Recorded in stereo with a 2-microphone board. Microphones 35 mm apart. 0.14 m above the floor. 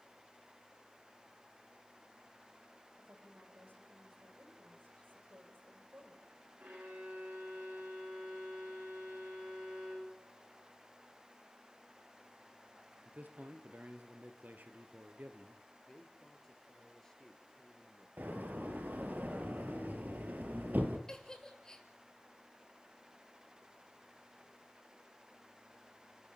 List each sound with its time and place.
3.0 s a woman speaking: 80° right, 8.5 m
6.6 s a violin: 50° right (ahead or behind), 5.5 m
13.1 s a man speaking: 60° right (ahead or behind), 2.5 m
15.8 s a man speaking: 15° left (ahead or behind), 3 m
18.2 s a door slam: 65° right (ahead or behind), 2.5 m
21.1 s a giggle: 20° left (ahead or behind), 2 m